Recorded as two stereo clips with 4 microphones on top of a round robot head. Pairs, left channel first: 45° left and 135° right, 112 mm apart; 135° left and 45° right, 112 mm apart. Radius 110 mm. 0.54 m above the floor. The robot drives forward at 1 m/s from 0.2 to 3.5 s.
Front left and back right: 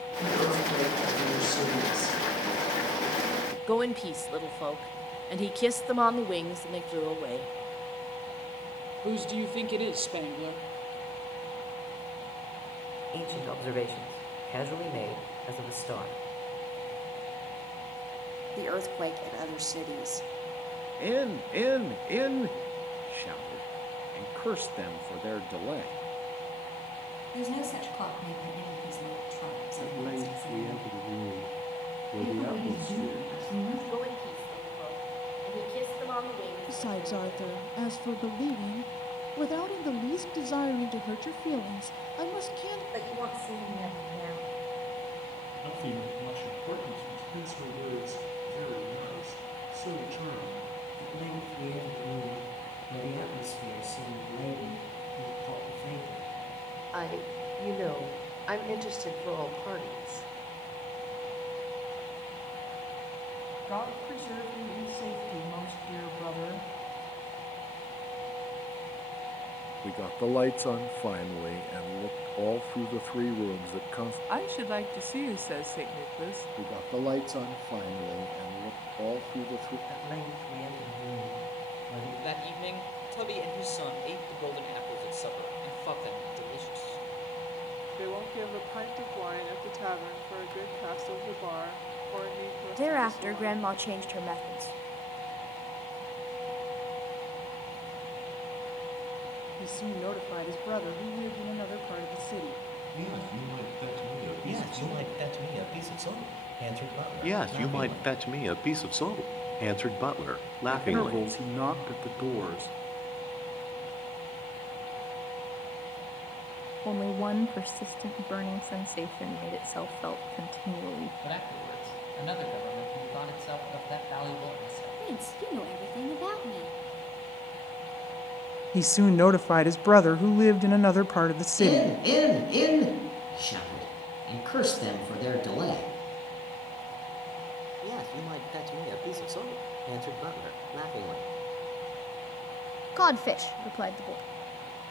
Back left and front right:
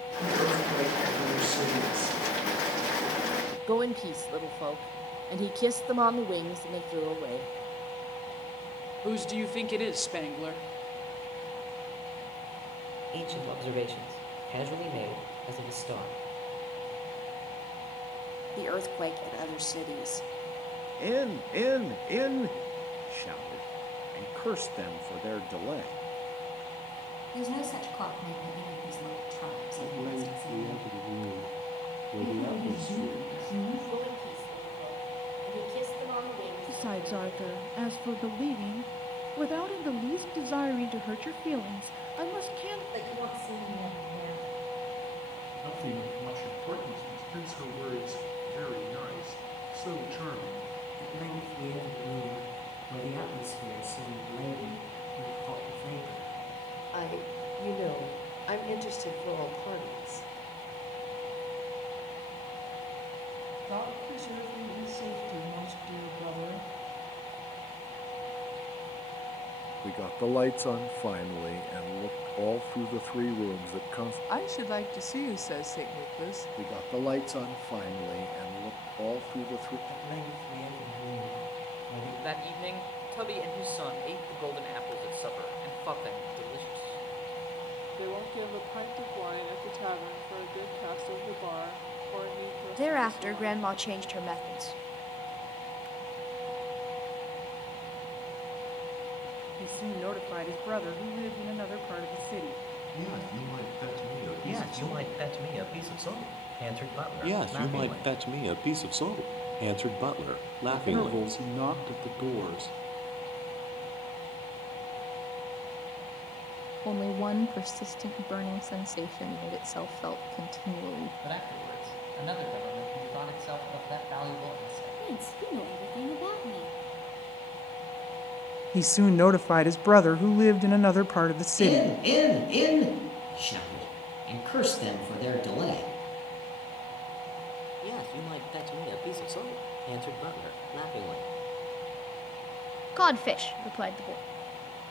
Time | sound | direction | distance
0.2 | a woman speaking | 5° right | 9.5 m
3.7 | a woman speaking | 45° right | 0.7 m
9.0 | a woman speaking | 135° right | 1.7 m
13.1 | a man speaking | 25° right | 2 m
18.6 | a woman speaking | straight behind | 1.4 m
21.0 | a man speaking | 85° right | 1.0 m
27.3 | a woman speaking | 80° left | 5 m
29.8 | a man speaking | 65° right | 1.7 m
32.2 | a woman speaking | 140° left | 6.5 m
33.9 | a woman speaking | 30° right | 3.5 m
36.7 | a woman speaking | 25° left | 1.0 m
42.9 | a woman speaking | 65° right | 3.5 m
45.6 | a man speaking | 15° left | 7 m
47.3 | a man speaking | 125° right | 7 m
51.0 | a man speaking | 65° left | 6 m
56.9 | a woman speaking | 145° left | 2 m
63.7 | a woman speaking | 25° right | 4 m
69.8 | a man speaking | 90° left | 0.6 m
74.3 | a woman speaking | 170° left | 0.9 m
76.6 | a man speaking | 135° right | 1.5 m
79.9 | a man speaking | 130° left | 3.5 m
82.2 | a man speaking | 30° left | 1.9 m
88.0 | a woman speaking | 80° right | 1.5 m
92.8 | a woman speaking | 120° right | 1.2 m
99.6 | a woman speaking | 25° left | 1.6 m
102.9 | a man speaking | 170° right | 5.5 m
104.4 | a man speaking | 125° right | 3 m
107.2 | a man speaking | 30° right | 1.2 m
110.7 | a man speaking | 65° right | 1.9 m
116.8 | a woman speaking | 110° left | 0.7 m
121.2 | a man speaking | 5° left | 4 m
125.0 | a woman speaking | 140° left | 1.5 m
128.7 | a woman speaking | 90° left | 0.7 m
131.6 | a man speaking | 100° left | 6.5 m
137.8 | a man speaking | 175° left | 2.0 m
143.0 | a woman speaking | 55° left | 0.7 m